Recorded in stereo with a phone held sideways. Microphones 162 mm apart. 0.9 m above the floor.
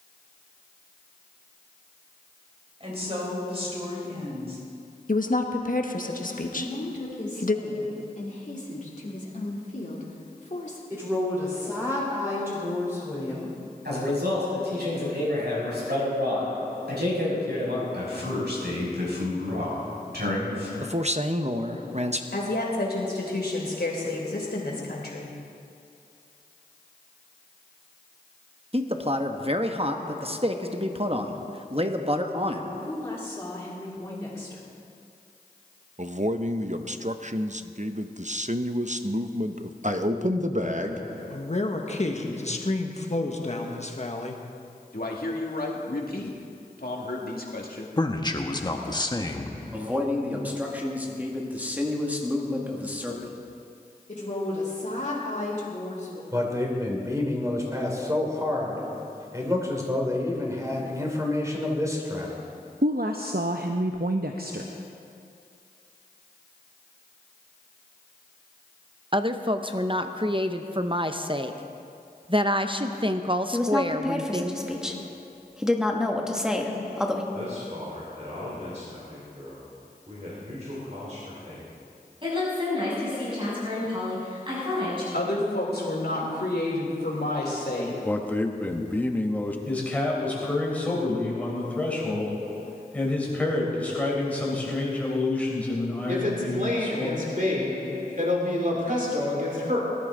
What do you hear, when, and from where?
2.8 s a woman speaking: 35° right (ahead or behind), 4 m
5.1 s a woman speaking: 55° left (ahead or behind), 1.2 m
6.5 s a woman speaking: 50° left (ahead or behind), 3 m
10.9 s a woman speaking: 15° right (ahead or behind), 3.5 m
13.8 s a man speaking: 85° right, 6 m
17.9 s a man speaking: 85° right, 5.5 m
20.8 s a man speaking: 45° right (ahead or behind), 0.8 m
22.3 s a woman speaking: 85° left, 3 m
28.7 s a man speaking: 35° right (ahead or behind), 0.9 m
32.9 s a woman speaking: 15° left (ahead or behind), 3 m
36.0 s a man speaking: 45° right (ahead or behind), 0.6 m
39.8 s a man speaking: 50° right (ahead or behind), 0.9 m
41.3 s a man speaking: 45° left (ahead or behind), 1.3 m
44.9 s a man speaking: 65° left (ahead or behind), 2.0 m
48.0 s a man speaking: 25° left (ahead or behind), 1.1 m
49.7 s a man speaking: 10° right (ahead or behind), 1.9 m
54.1 s a woman speaking: 50° left (ahead or behind), 2.5 m
56.3 s a man speaking: 20° right (ahead or behind), 2.5 m
62.8 s a woman speaking: 70° right (ahead or behind), 0.6 m
69.1 s a woman speaking: 30° right (ahead or behind), 0.6 m
73.5 s a woman speaking: 5° right (ahead or behind), 1.3 m
77.3 s a man speaking: 45° right (ahead or behind), 3 m
82.2 s a woman speaking: 35° right (ahead or behind), 5.5 m
85.1 s a woman speaking: 80° left, 3 m
88.0 s a man speaking: 10° left (ahead or behind), 1.1 m
89.7 s a man speaking: 10° left (ahead or behind), 3.5 m
96.1 s a woman speaking: 55° right (ahead or behind), 2.5 m